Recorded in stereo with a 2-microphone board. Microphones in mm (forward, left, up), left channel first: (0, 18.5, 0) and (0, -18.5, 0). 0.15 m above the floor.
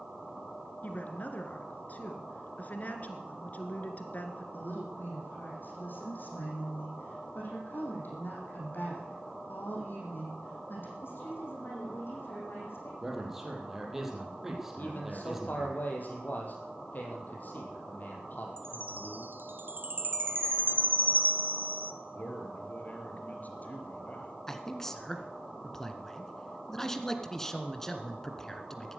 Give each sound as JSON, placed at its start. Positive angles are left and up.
{"t": 0.8, "sound": "a woman speaking", "side_deg": 45, "distance_m": 2.5}
{"t": 4.5, "sound": "a woman speaking", "side_deg": 55, "distance_m": 5.5}
{"t": 11.0, "sound": "a woman speaking", "side_deg": 80, "distance_m": 8.5}
{"t": 13.0, "sound": "a man speaking", "side_deg": -10, "distance_m": 4.0}
{"t": 14.8, "sound": "a man speaking", "side_deg": 45, "distance_m": 4.0}
{"t": 18.6, "sound": "a chime", "side_deg": -55, "distance_m": 1.0}
{"t": 22.1, "sound": "a man speaking", "side_deg": 45, "distance_m": 3.0}
{"t": 24.5, "sound": "a man speaking", "side_deg": 10, "distance_m": 1.6}